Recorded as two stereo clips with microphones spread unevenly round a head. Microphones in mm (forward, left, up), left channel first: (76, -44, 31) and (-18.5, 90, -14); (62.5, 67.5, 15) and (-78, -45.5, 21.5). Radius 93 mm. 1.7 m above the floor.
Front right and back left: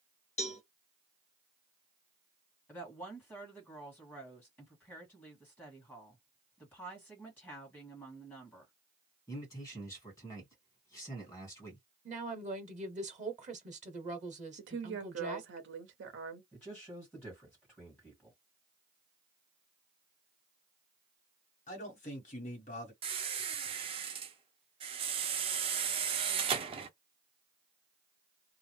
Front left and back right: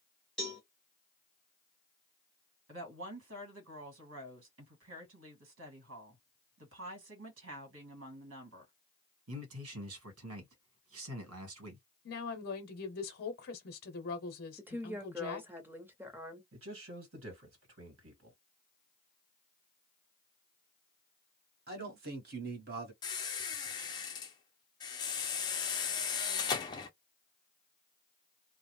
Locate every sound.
0.4 s a cowbell: 50° right, 0.9 m
2.7 s a woman speaking: 130° right, 1.6 m
9.3 s a man speaking: 125° right, 1.6 m
12.1 s a woman speaking: 75° left, 0.8 m
14.6 s a woman speaking: 140° left, 0.8 m
16.5 s a man speaking: 125° right, 1.5 m
21.7 s a man speaking: 100° right, 1.2 m
23.0 s a squeak: 75° left, 0.6 m